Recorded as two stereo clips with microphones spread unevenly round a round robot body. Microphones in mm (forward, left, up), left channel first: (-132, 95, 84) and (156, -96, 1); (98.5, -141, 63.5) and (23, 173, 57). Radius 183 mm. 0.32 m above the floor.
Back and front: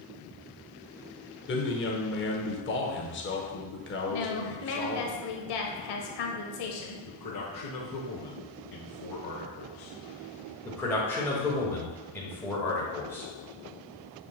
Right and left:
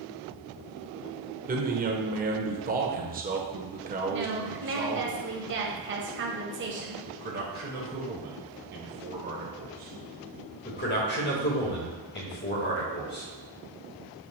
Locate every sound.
1.5 s a man speaking: 100° left, 1.2 m
4.1 s a woman speaking: 150° left, 1.5 m
7.1 s a man speaking: 145° left, 1.2 m
10.7 s a man speaking: 115° right, 1.6 m